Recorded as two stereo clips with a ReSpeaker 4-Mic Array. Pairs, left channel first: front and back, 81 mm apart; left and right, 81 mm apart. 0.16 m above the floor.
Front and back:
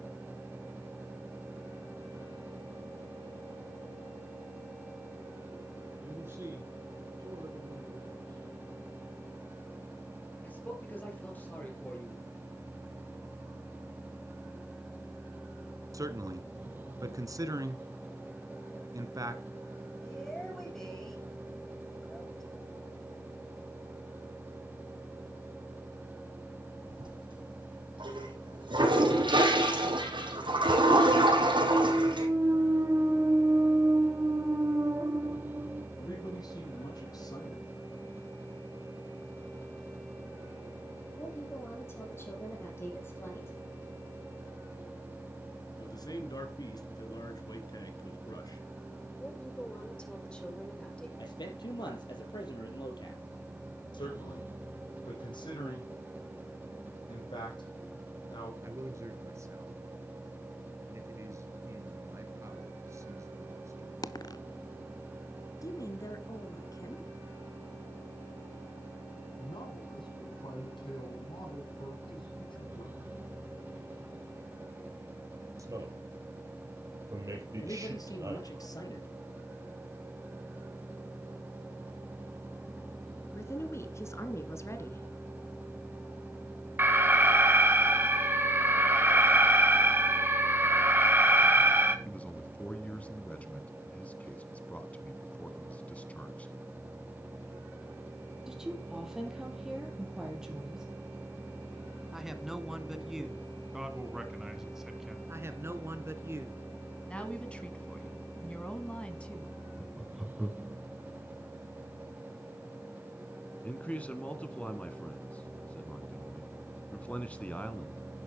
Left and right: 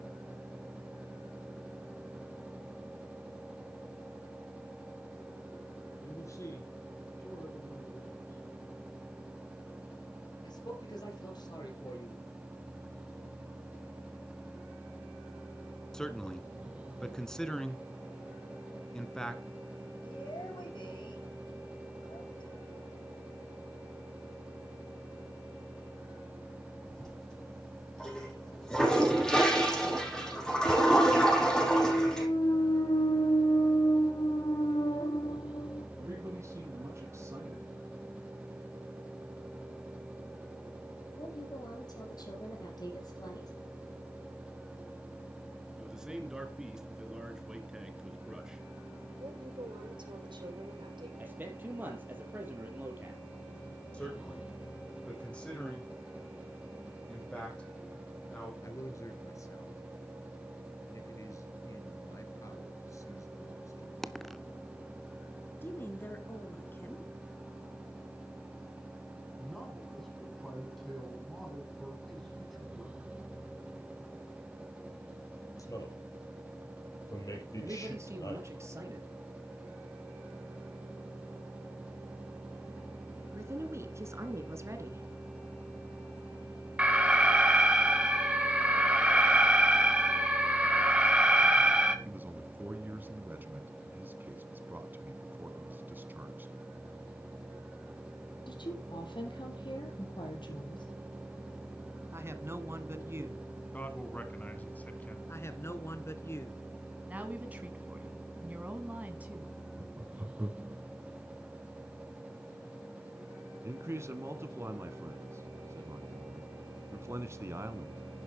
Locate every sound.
6.0 s a man speaking: 115° left, 2.0 m; by 8.4 s 155° left, 4 m
10.4 s a man speaking: 70° left, 5 m
15.9 s a man speaking: 170° left, 1.5 m
20.0 s a woman speaking: 85° left, 8 m
26.9 s a toilet flushing: 175° left, 4.5 m
31.6 s a clunk: 120° left, 1.5 m
36.0 s a man speaking: 35° right, 5 m
41.2 s a woman speaking: 60° left, 5.5 m
45.8 s a man speaking: 10° right, 2.5 m
49.2 s a woman speaking: 75° right, 6.5 m
51.2 s a man speaking: 20° right, 4 m
53.9 s a man speaking: 15° left, 7 m
58.6 s a man speaking: 135° left, 2.5 m
64.0 s a dropped coin: 5° left, 0.6 m
65.6 s a woman speaking: 35° left, 2.5 m
69.4 s a man speaking: 5° left, 8 m
75.6 s a man speaking: 135° left, 5 m
77.6 s a man speaking: 35° right, 3.5 m
83.3 s a woman speaking: 45° right, 2 m
86.8 s an alarm: 150° right, 2 m
92.0 s a man speaking: 50° right, 1.1 m
98.5 s a woman speaking: 95° left, 4 m
102.1 s a man speaking: 100° right, 1.5 m
103.7 s a man speaking: 105° left, 1.5 m
105.3 s a man speaking: 135° left, 1.7 m
107.1 s a woman speaking: 50° right, 1.6 m
109.8 s laughter: 95° right, 1.3 m
113.6 s a man speaking: 65° right, 1.6 m